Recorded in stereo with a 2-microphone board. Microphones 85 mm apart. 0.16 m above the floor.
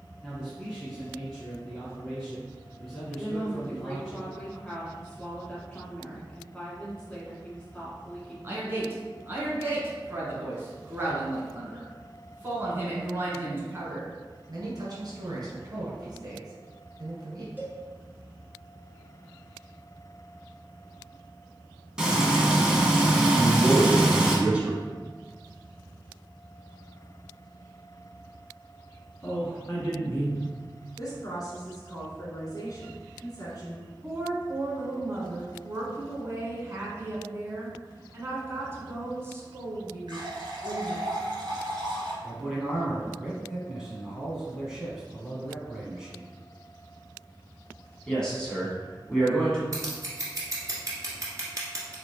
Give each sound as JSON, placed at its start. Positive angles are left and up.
{"t": 0.2, "sound": "a man speaking", "side_deg": 5, "distance_m": 1.6}
{"t": 3.2, "sound": "a woman speaking", "side_deg": 10, "distance_m": 1.7}
{"t": 8.4, "sound": "a man speaking", "side_deg": -30, "distance_m": 1.5}
{"t": 14.5, "sound": "a man speaking", "side_deg": -55, "distance_m": 1.8}
{"t": 17.6, "sound": "a cowbell", "side_deg": -25, "distance_m": 1.3}
{"t": 22.0, "sound": "frying", "side_deg": -10, "distance_m": 0.8}
{"t": 23.4, "sound": "a man speaking", "side_deg": -15, "distance_m": 1.1}
{"t": 29.2, "sound": "a man speaking", "side_deg": 30, "distance_m": 1.2}
{"t": 31.0, "sound": "a woman speaking", "side_deg": 45, "distance_m": 1.8}
{"t": 34.0, "sound": "a woman speaking", "side_deg": -30, "distance_m": 1.2}
{"t": 40.1, "sound": "a running tap", "side_deg": -60, "distance_m": 1.7}
{"t": 42.2, "sound": "a man speaking", "side_deg": -5, "distance_m": 1.2}
{"t": 48.1, "sound": "a man speaking", "side_deg": 10, "distance_m": 1.6}
{"t": 49.7, "sound": "scissors", "side_deg": -40, "distance_m": 1.3}